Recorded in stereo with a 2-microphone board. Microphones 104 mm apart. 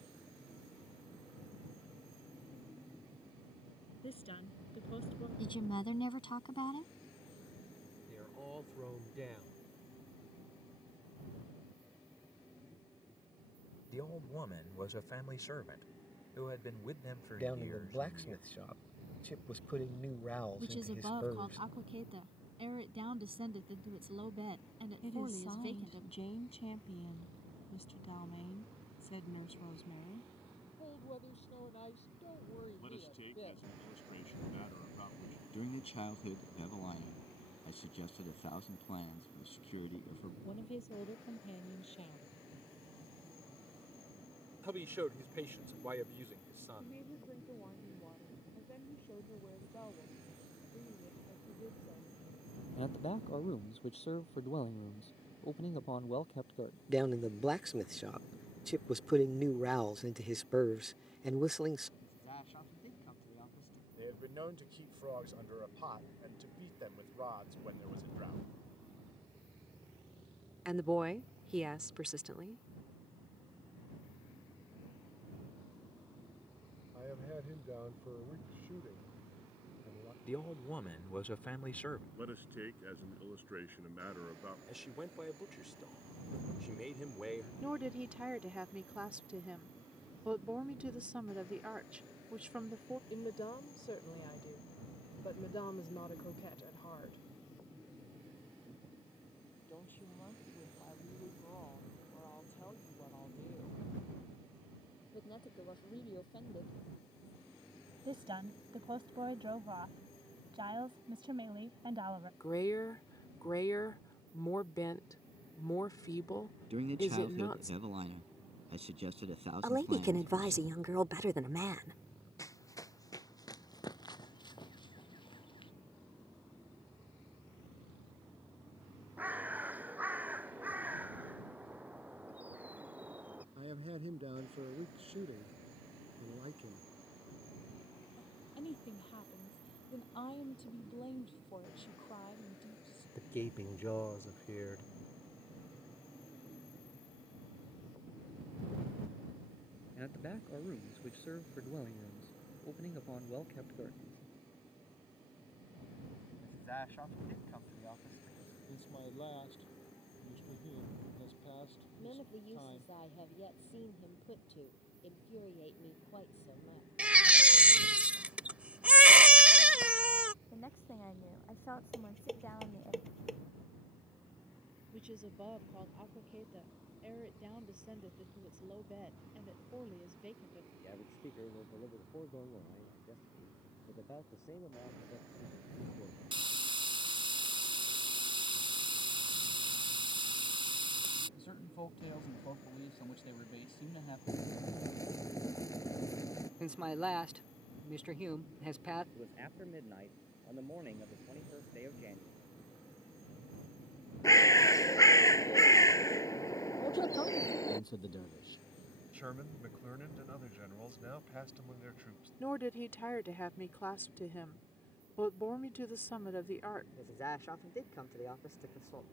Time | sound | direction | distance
4.0 | a woman speaking | 65° left (ahead or behind) | ?
5.4 | a woman speaking | 50° left (ahead or behind) | ?
8.1 | a man speaking | 5° right (ahead or behind) | ?
13.9 | a man speaking | 35° left (ahead or behind) | ?
17.4 | a man speaking | 15° left (ahead or behind) | ?
20.6 | a woman speaking | 65° right (ahead or behind) | ?
25.0 | a woman speaking | 70° left (ahead or behind) | ?
30.8 | a woman speaking | 85° left | ?
32.8 | a man speaking | 75° left (ahead or behind) | ?
35.5 | a man speaking | 75° left (ahead or behind) | ?
40.4 | a woman speaking | 80° left | ?
44.6 | a man speaking | 20° right (ahead or behind) | ?
46.8 | a woman speaking | 20° left (ahead or behind) | ?
52.8 | a man speaking | 80° left | ?
56.9 | a man speaking | 5° right (ahead or behind) | ?
62.0 | a man speaking | 75° left (ahead or behind) | ?
64.0 | a man speaking | 50° right (ahead or behind) | ?
70.7 | a woman speaking | 5° right (ahead or behind) | ?
76.9 | a man speaking | 15° right (ahead or behind) | ?
80.2 | a man speaking | 15° left (ahead or behind) | ?
82.2 | a man speaking | 20° right (ahead or behind) | ?
84.7 | a man speaking | 5° right (ahead or behind) | ?
87.6 | a woman speaking | 10° right (ahead or behind) | ?
93.1 | a woman speaking | 55° left (ahead or behind) | ?
99.7 | a woman speaking | 15° left (ahead or behind) | ?
105.1 | a woman speaking | 45° left (ahead or behind) | ?
108.0 | a woman speaking | 50° right (ahead or behind) | ?
112.4 | a woman speaking | 35° left (ahead or behind) | ?
116.7 | a man speaking | 75° right (ahead or behind) | ?
119.6 | a woman speaking | 30° right (ahead or behind) | ?
122.4 | running footsteps | 30° left (ahead or behind) | ?
129.2 | a bird | 15° right (ahead or behind) | ?
133.6 | a man speaking | 70° right (ahead or behind) | ?
138.2 | a woman speaking | 55° left (ahead or behind) | ?
143.2 | a man speaking | 25° left (ahead or behind) | ?
149.9 | a man speaking | 15° left (ahead or behind) | ?
156.4 | a man speaking | 20° left (ahead or behind) | ?
158.7 | a man speaking | 75° left (ahead or behind) | ?
162.0 | a woman speaking | 80° left | ?
167.0 | a baby crying | 10° right (ahead or behind) | ?
170.5 | a woman speaking | 20° left (ahead or behind) | ?
171.9 | dishes clattering | 5° left (ahead or behind) | ?
174.9 | a woman speaking | 10° right (ahead or behind) | ?
180.8 | a man speaking | 25° left (ahead or behind) | ?
186.3 | frying | 55° right (ahead or behind) | ?
191.4 | a man speaking | 60° left (ahead or behind) | ?
194.3 | boiling | 30° left (ahead or behind) | ?
196.6 | a man speaking | 10° right (ahead or behind) | ?
199.2 | a man speaking | 20° right (ahead or behind) | ?
204.2 | a bird | 30° left (ahead or behind) | ?
206.8 | a man speaking | 40° left (ahead or behind) | ?
209.1 | a man speaking | 15° right (ahead or behind) | ?
212.4 | a woman speaking | 20° left (ahead or behind) | ?
217.0 | a man speaking | 30° left (ahead or behind) | ?